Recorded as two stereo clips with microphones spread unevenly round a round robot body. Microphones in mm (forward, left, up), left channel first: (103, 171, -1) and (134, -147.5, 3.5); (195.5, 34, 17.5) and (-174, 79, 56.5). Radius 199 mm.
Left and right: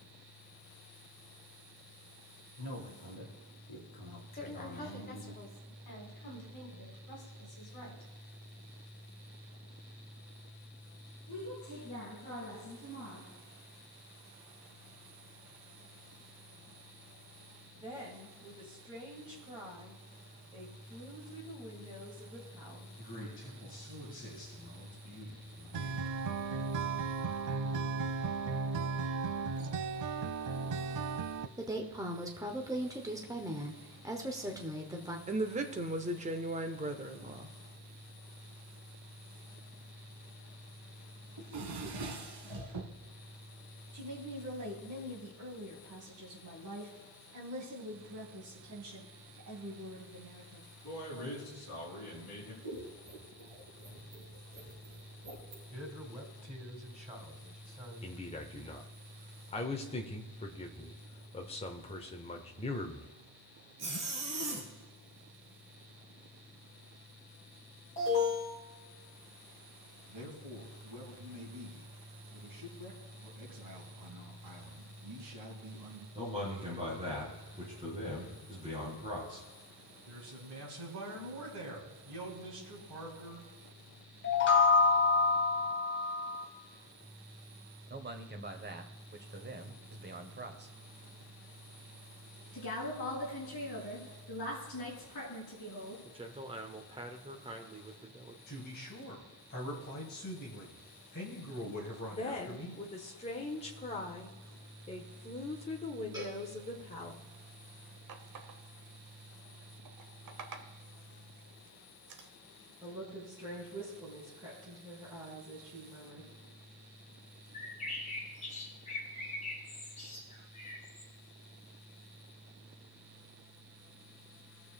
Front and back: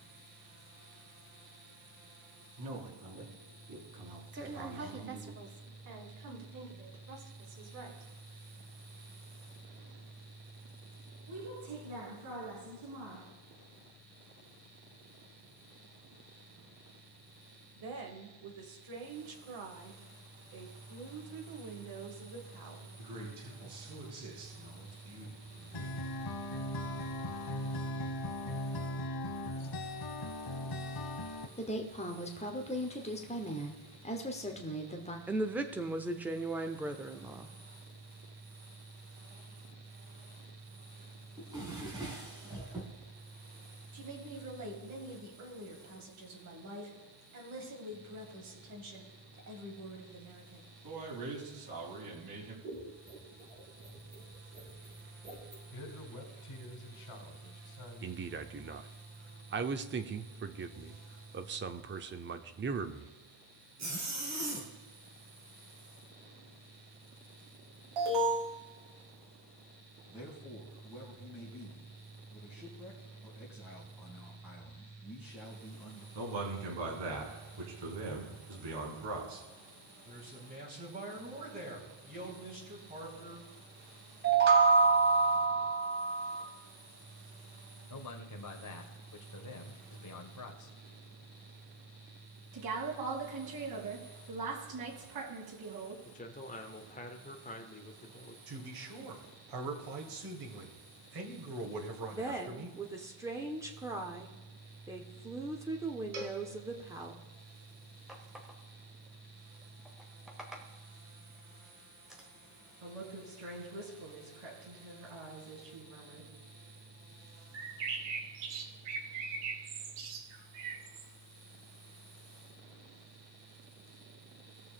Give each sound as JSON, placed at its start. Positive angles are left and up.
{"t": 2.6, "sound": "a man speaking", "azimuth_deg": 135, "distance_m": 3.5}
{"t": 4.3, "sound": "a woman speaking", "azimuth_deg": 130, "distance_m": 1.6}
{"t": 5.8, "sound": "a woman speaking", "azimuth_deg": 135, "distance_m": 3.5}
{"t": 11.3, "sound": "a woman speaking", "azimuth_deg": 165, "distance_m": 5.0}
{"t": 17.8, "sound": "a woman speaking", "azimuth_deg": -160, "distance_m": 2.0}
{"t": 23.0, "sound": "a man speaking", "azimuth_deg": 165, "distance_m": 4.5}
{"t": 25.7, "sound": "a guitar", "azimuth_deg": -50, "distance_m": 0.6}
{"t": 31.6, "sound": "a woman speaking", "azimuth_deg": -20, "distance_m": 1.1}
{"t": 35.3, "sound": "a woman speaking", "azimuth_deg": -95, "distance_m": 0.8}
{"t": 41.4, "sound": "a drawer", "azimuth_deg": -105, "distance_m": 1.5}
{"t": 43.9, "sound": "a woman speaking", "azimuth_deg": -135, "distance_m": 2.5}
{"t": 50.8, "sound": "a man speaking", "azimuth_deg": 140, "distance_m": 3.5}
{"t": 52.6, "sound": "scissors", "azimuth_deg": -115, "distance_m": 4.5}
{"t": 55.7, "sound": "a man speaking", "azimuth_deg": -10, "distance_m": 3.0}
{"t": 58.0, "sound": "a man speaking", "azimuth_deg": 140, "distance_m": 0.8}
{"t": 63.8, "sound": "a zipper", "azimuth_deg": -135, "distance_m": 3.5}
{"t": 68.0, "sound": "an alarm", "azimuth_deg": 165, "distance_m": 3.0}
{"t": 70.1, "sound": "a man speaking", "azimuth_deg": -100, "distance_m": 3.5}
{"t": 76.2, "sound": "a man speaking", "azimuth_deg": -160, "distance_m": 3.5}
{"t": 80.0, "sound": "a man speaking", "azimuth_deg": -115, "distance_m": 3.5}
{"t": 84.2, "sound": "a chime", "azimuth_deg": 120, "distance_m": 1.2}
{"t": 87.9, "sound": "a man speaking", "azimuth_deg": -30, "distance_m": 1.6}
{"t": 92.5, "sound": "a woman speaking", "azimuth_deg": 150, "distance_m": 4.5}
{"t": 96.0, "sound": "a man speaking", "azimuth_deg": -30, "distance_m": 1.0}
{"t": 98.5, "sound": "a man speaking", "azimuth_deg": 155, "distance_m": 2.5}
{"t": 102.1, "sound": "a woman speaking", "azimuth_deg": 90, "distance_m": 1.2}
{"t": 106.1, "sound": "a cowbell", "azimuth_deg": -165, "distance_m": 2.5}
{"t": 108.1, "sound": "a running tap", "azimuth_deg": -95, "distance_m": 1.1}
{"t": 112.8, "sound": "a woman speaking", "azimuth_deg": -165, "distance_m": 5.5}
{"t": 117.5, "sound": "a bird", "azimuth_deg": 170, "distance_m": 1.7}